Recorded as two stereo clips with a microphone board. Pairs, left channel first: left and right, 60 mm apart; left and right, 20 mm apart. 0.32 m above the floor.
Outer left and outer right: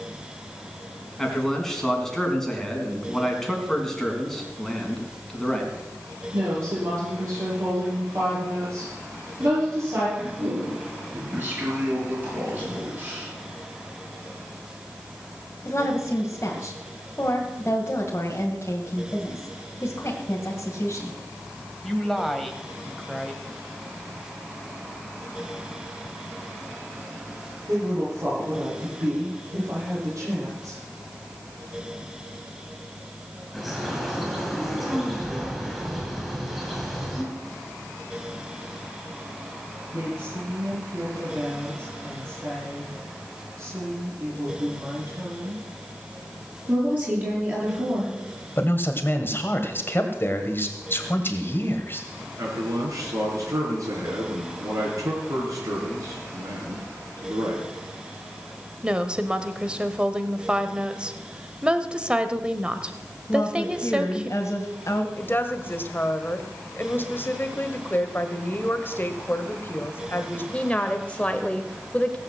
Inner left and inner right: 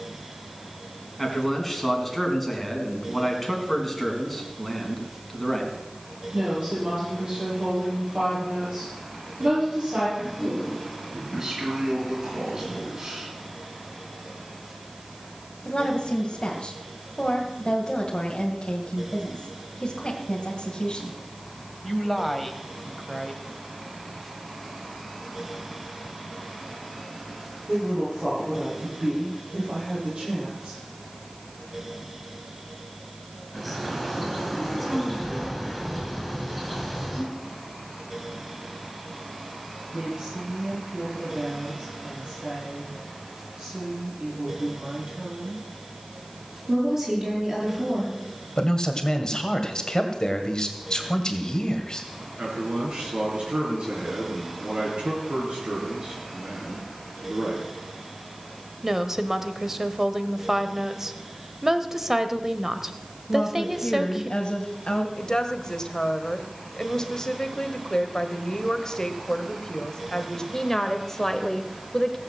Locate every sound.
1.2 s a man speaking: 5° left (ahead or behind), 3 m
6.3 s a woman speaking: 50° right (ahead or behind), 8 m
10.2 s a man speaking: 35° right (ahead or behind), 6 m
15.7 s a woman speaking: 45° left (ahead or behind), 2 m
21.8 s a woman speaking: centre (ahead or behind), 1.4 m
27.7 s a woman speaking: 55° right (ahead or behind), 9 m
33.5 s a bird: 5° right (ahead or behind), 4.5 m
39.9 s a woman speaking: 45° right (ahead or behind), 9.5 m
46.7 s a woman speaking: 30° right (ahead or behind), 7 m
48.6 s a man speaking: 35° left (ahead or behind), 1.9 m
52.4 s a man speaking: 70° right (ahead or behind), 5 m
58.8 s a woman speaking: 15° right (ahead or behind), 1.0 m
63.3 s a woman speaking: 50° left (ahead or behind), 1.5 m
65.2 s a woman speaking: 35° left (ahead or behind), 1.3 m
70.5 s a woman speaking: 20° left (ahead or behind), 1.0 m